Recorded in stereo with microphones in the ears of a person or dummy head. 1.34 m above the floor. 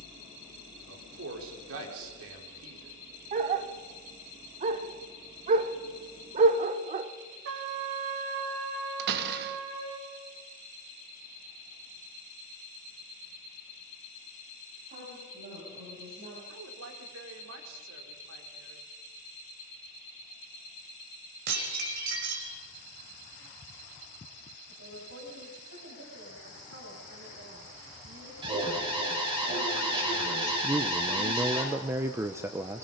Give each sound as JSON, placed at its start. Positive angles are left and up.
{"t": 0.9, "sound": "a man speaking", "side_deg": -80, "distance_m": 4.5}
{"t": 3.3, "sound": "a dog barking", "side_deg": -40, "distance_m": 1.3}
{"t": 7.5, "sound": "a trumpet", "side_deg": -60, "distance_m": 6.5}
{"t": 9.0, "sound": "a door slam", "side_deg": -55, "distance_m": 1.2}
{"t": 14.9, "sound": "a woman speaking", "side_deg": -50, "distance_m": 9.0}
{"t": 16.5, "sound": "a woman speaking", "side_deg": -85, "distance_m": 4.0}
{"t": 21.5, "sound": "dishes clattering", "side_deg": -60, "distance_m": 4.5}
{"t": 24.7, "sound": "a woman speaking", "side_deg": -85, "distance_m": 7.5}
{"t": 28.4, "sound": "an alarm", "side_deg": -30, "distance_m": 6.5}
{"t": 30.6, "sound": "a man speaking", "side_deg": -10, "distance_m": 0.7}